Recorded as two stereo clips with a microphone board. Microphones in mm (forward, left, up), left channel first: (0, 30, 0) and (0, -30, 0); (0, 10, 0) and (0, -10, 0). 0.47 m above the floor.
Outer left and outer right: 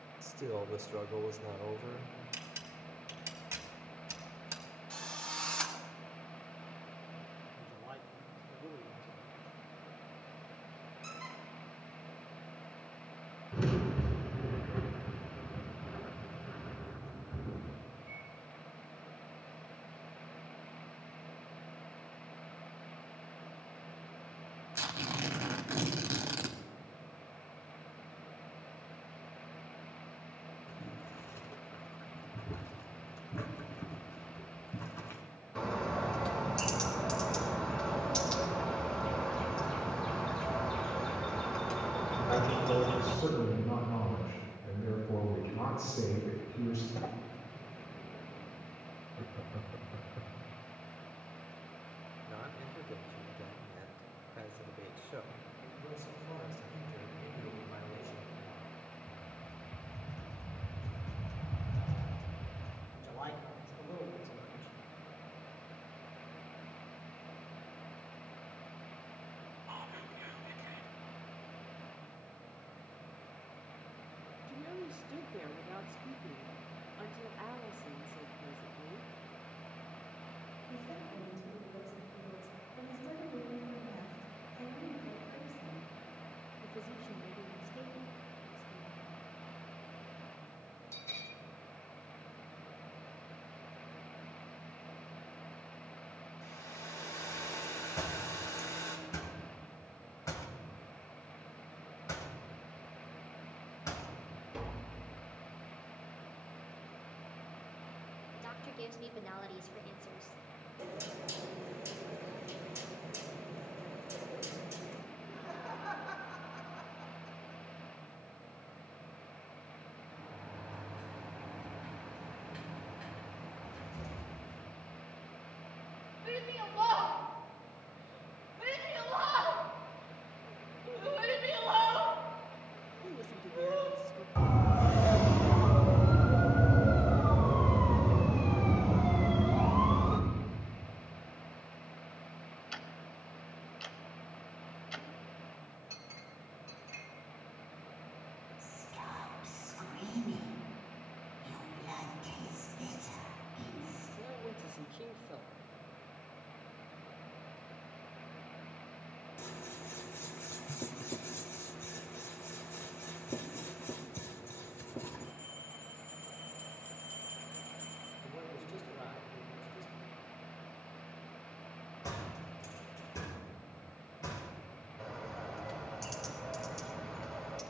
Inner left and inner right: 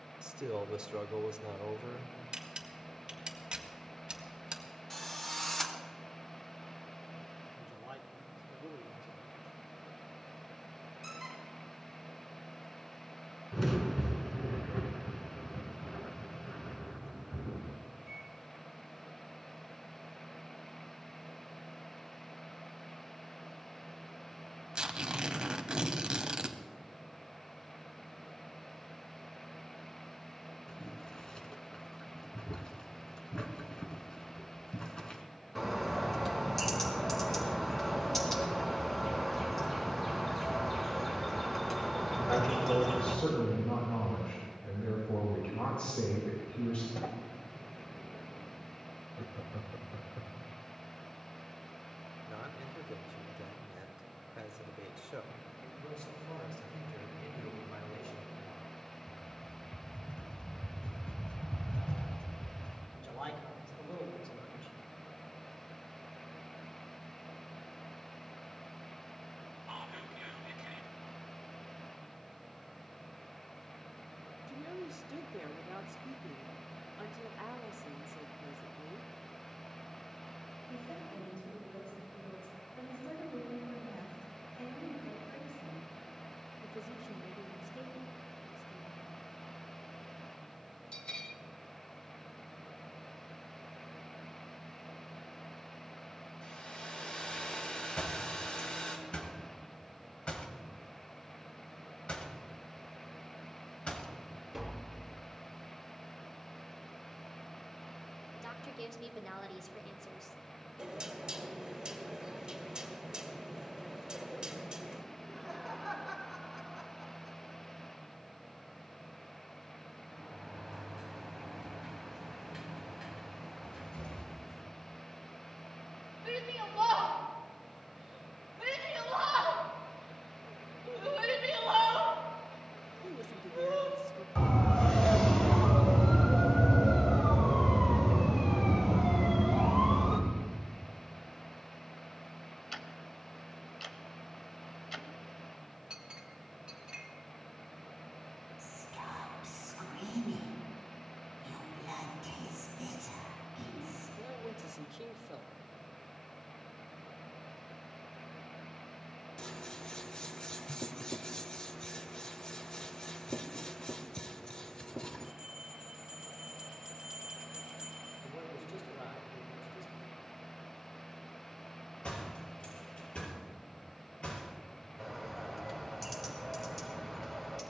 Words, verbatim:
Still, the struggle was not over. There's a light. There's a really certainly not knowledge, and therefore we cannot say that here's non-intervention then meant, as the debates show, it would go so far as to hinder any open violation of the law. Which I like, it's a little bit too much. Jamili stood there without speaking, until Allison said pleasantly, "Exactly, Monsieur Felix, and instead of waiting for an F, A only could have praised him." "The physician made a mistake," exclaimed Ken. The doctor gives me banalities for answers. Leave me alone! Leave me alone! Leave me alone! He listened to Garrick's scream. Stop screaming. Your blood tastes bitter. Then I went to see King Philip. The word was just arrived with Miss Christopher.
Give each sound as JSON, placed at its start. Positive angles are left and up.
{"t": 0.2, "sound": "a man speaking", "side_deg": -50, "distance_m": 0.9}
{"t": 2.3, "sound": "a camera shutter", "side_deg": -50, "distance_m": 1.8}
{"t": 4.9, "sound": "a drill", "side_deg": 20, "distance_m": 1.7}
{"t": 7.6, "sound": "a man speaking", "side_deg": -25, "distance_m": 1.0}
{"t": 11.0, "sound": "a squeak", "side_deg": 5, "distance_m": 8.5}
{"t": 13.5, "sound": "a crack", "side_deg": 10, "distance_m": 1.7}
{"t": 18.1, "sound": "a microwave", "side_deg": -35, "distance_m": 2.5}
{"t": 24.8, "sound": "tearing paper", "side_deg": -45, "distance_m": 1.2}
{"t": 30.7, "sound": "boiling", "side_deg": 45, "distance_m": 1.6}
{"t": 35.5, "sound": "a bird", "side_deg": 15, "distance_m": 3.0}
{"t": 42.2, "sound": "a man speaking", "side_deg": 70, "distance_m": 3.5}
{"t": 47.0, "sound": "a sliding door", "side_deg": 60, "distance_m": 1.8}
{"t": 49.2, "sound": "laughter", "side_deg": -30, "distance_m": 1.2}
{"t": 52.3, "sound": "a man speaking", "side_deg": -30, "distance_m": 1.2}
{"t": 55.6, "sound": "a man speaking", "side_deg": 50, "distance_m": 5.5}
{"t": 59.1, "sound": "a rattle", "side_deg": 75, "distance_m": 1.4}
{"t": 62.9, "sound": "a man speaking", "side_deg": 50, "distance_m": 3.0}
{"t": 69.7, "sound": "whispering", "side_deg": -50, "distance_m": 2.0}
{"t": 74.5, "sound": "a woman speaking", "side_deg": -20, "distance_m": 0.7}
{"t": 80.7, "sound": "a woman speaking", "side_deg": 70, "distance_m": 6.0}
{"t": 86.6, "sound": "a woman speaking", "side_deg": 5, "distance_m": 4.5}
{"t": 90.9, "sound": "a bell", "side_deg": 50, "distance_m": 2.0}
{"t": 96.4, "sound": "a hair dryer", "side_deg": 60, "distance_m": 3.0}
{"t": 98.0, "sound": "a door slam", "side_deg": 65, "distance_m": 2.0}
{"t": 104.5, "sound": "tapping", "side_deg": -10, "distance_m": 4.5}
{"t": 108.3, "sound": "a woman speaking", "side_deg": 20, "distance_m": 1.0}
{"t": 110.8, "sound": "knocking", "side_deg": -45, "distance_m": 2.5}
{"t": 115.1, "sound": "laughter", "side_deg": 0, "distance_m": 4.5}
{"t": 120.1, "sound": "a sliding door", "side_deg": -20, "distance_m": 1.5}
{"t": 123.6, "sound": "a cupboard door", "side_deg": 70, "distance_m": 1.9}
{"t": 126.2, "sound": "a shout", "side_deg": -30, "distance_m": 2.0}
{"t": 133.0, "sound": "a woman speaking", "side_deg": 5, "distance_m": 1.0}
{"t": 134.3, "sound": "a siren", "side_deg": 45, "distance_m": 3.5}
{"t": 142.7, "sound": "ticking", "side_deg": 10, "distance_m": 0.8}
{"t": 145.9, "sound": "a clink", "side_deg": -50, "distance_m": 2.0}
{"t": 148.6, "sound": "whispering", "side_deg": -15, "distance_m": 4.5}
{"t": 154.2, "sound": "a man speaking", "side_deg": -20, "distance_m": 0.9}
{"t": 159.4, "sound": "scissors", "side_deg": 40, "distance_m": 0.7}
{"t": 165.2, "sound": "a bell", "side_deg": -35, "distance_m": 4.5}
{"t": 168.2, "sound": "a man speaking", "side_deg": 0, "distance_m": 3.0}
{"t": 172.0, "sound": "a door slam", "side_deg": 75, "distance_m": 6.5}
{"t": 175.0, "sound": "a bird", "side_deg": 5, "distance_m": 3.0}